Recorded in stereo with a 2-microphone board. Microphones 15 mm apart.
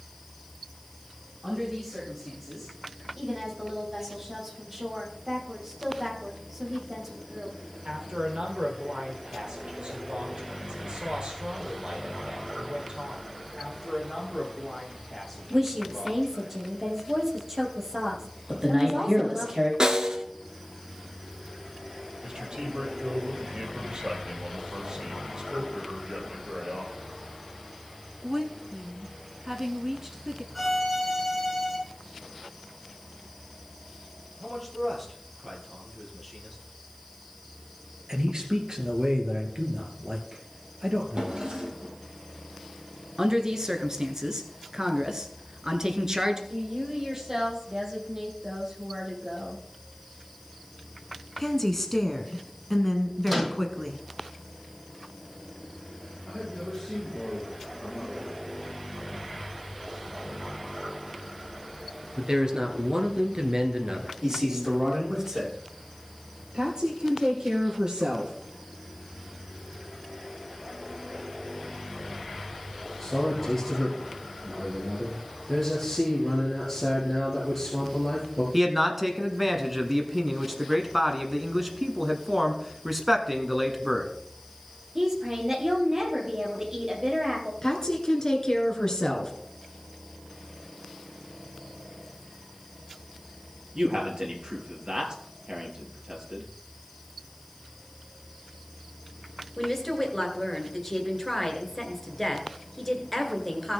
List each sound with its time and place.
1.4 s a man speaking: 5° right (ahead or behind), 6.5 m; by 3.1 s 5° left (ahead or behind), 8 m
3.2 s a woman speaking: 20° right (ahead or behind), 5 m
7.8 s a man speaking: 70° right (ahead or behind), 3.5 m
13.6 s a man speaking: centre (ahead or behind), 5.5 m
15.5 s a woman speaking: 20° right (ahead or behind), 3.5 m
18.5 s a man speaking: 30° right (ahead or behind), 5.5 m
19.8 s a snare drum: 50° right (ahead or behind), 1.1 m
22.2 s a man speaking: 65° right (ahead or behind), 3.5 m
28.2 s a woman speaking: 20° right (ahead or behind), 1.2 m
30.5 s a violin: 5° right (ahead or behind), 4 m
34.4 s a man speaking: centre (ahead or behind), 3.5 m
38.1 s a man speaking: 50° right (ahead or behind), 2.5 m
41.1 s a drawer: 70° right (ahead or behind), 3 m
43.2 s a man speaking: 40° right (ahead or behind), 1.4 m
46.5 s a woman speaking: 35° right (ahead or behind), 4.5 m
51.4 s a woman speaking: 15° left (ahead or behind), 1.1 m
53.3 s a microwave: 5° right (ahead or behind), 4 m
56.3 s a man speaking: 5° right (ahead or behind), 6.5 m
62.2 s a man speaking: 55° right (ahead or behind), 1.8 m
64.2 s a man speaking: 35° right (ahead or behind), 6 m
66.5 s a woman speaking: 55° right (ahead or behind), 3 m
73.0 s a man speaking: centre (ahead or behind), 3 m
78.5 s a man speaking: 10° right (ahead or behind), 1.2 m
85.0 s a woman speaking: 30° right (ahead or behind), 3.5 m
87.6 s a woman speaking: 45° left (ahead or behind), 2 m
93.8 s a man speaking: 55° right (ahead or behind), 3.5 m
99.6 s a woman speaking: 10° left (ahead or behind), 2.5 m